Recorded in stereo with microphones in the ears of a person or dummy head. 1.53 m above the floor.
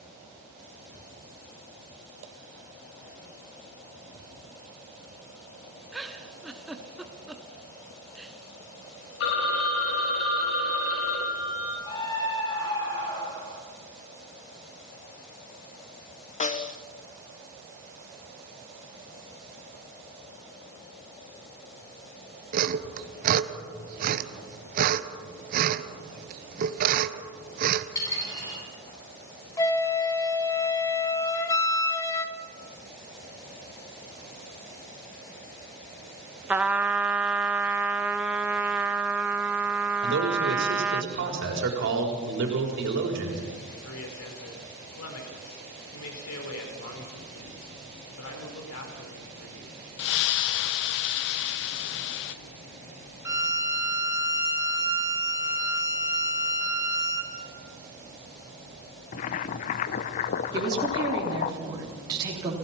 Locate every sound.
5.9 s a giggle: 5° left (ahead or behind), 1.2 m
9.2 s a phone ringing: 65° left (ahead or behind), 4 m
11.9 s a scream: 25° left (ahead or behind), 8.5 m
16.4 s a snare drum: 40° left (ahead or behind), 0.8 m
22.5 s sawing: 50° right (ahead or behind), 1.0 m
27.9 s dishes clattering: 20° left (ahead or behind), 10 m
29.6 s a flute: 15° left (ahead or behind), 1.6 m
36.5 s a trumpet: 5° right (ahead or behind), 0.9 m
40.0 s a man speaking: 60° right (ahead or behind), 4.5 m
43.7 s a man speaking: 85° left, 4.5 m
50.0 s a splash: 60° left (ahead or behind), 0.8 m
53.2 s a violin: 10° right (ahead or behind), 1.7 m
59.1 s boiling: 40° left (ahead or behind), 0.6 m
60.5 s a woman speaking: 25° right (ahead or behind), 3.5 m